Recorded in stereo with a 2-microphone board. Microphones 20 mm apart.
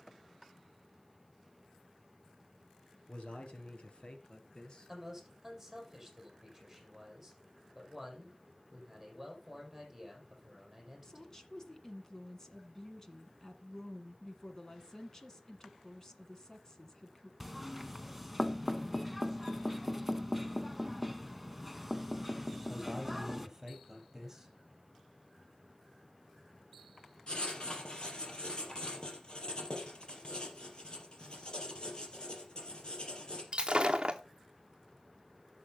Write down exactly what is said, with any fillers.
Was I to meet a fate like this? A most unselfish little creature she was, but one who had a well-formed idea of her own identity. Such was the influence of beauty at Rome before the licentious intercourse of the sexes had Was I to meet a fate like this?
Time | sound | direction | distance
3.1 | a man speaking | 70° left (ahead or behind) | 3 m
4.9 | a man speaking | 10° right (ahead or behind) | 6.5 m
11.0 | a woman speaking | 25° left (ahead or behind) | 1.6 m
17.4 | knocking | 5° right (ahead or behind) | 0.8 m
22.7 | a man speaking | 15° right (ahead or behind) | 5 m
27.3 | writing | 45° left (ahead or behind) | 3.5 m
33.5 | breaking glass | 45° right (ahead or behind) | 1.1 m